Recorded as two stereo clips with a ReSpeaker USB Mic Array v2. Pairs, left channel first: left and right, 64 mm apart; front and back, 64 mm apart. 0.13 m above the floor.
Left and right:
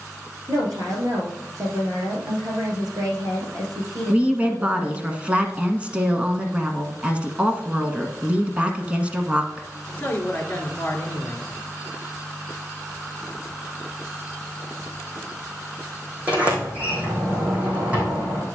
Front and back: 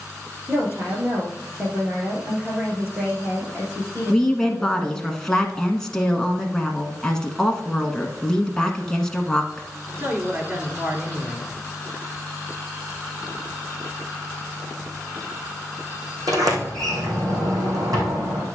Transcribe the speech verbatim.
No, child, no, said Bernardo, uncovering his gray head as he seated... Three red bodies were flat and still on the gravel as the off-worlder leaned back against a rock. I'll tell you what I've done to Bart anyway.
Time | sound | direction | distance
0.5 | a woman speaking | 115° right | 6 m
4.1 | a woman speaking | 65° right | 1.1 m
9.9 | a man speaking | 140° left | 2 m
16.3 | a sliding door | 160° right | 3 m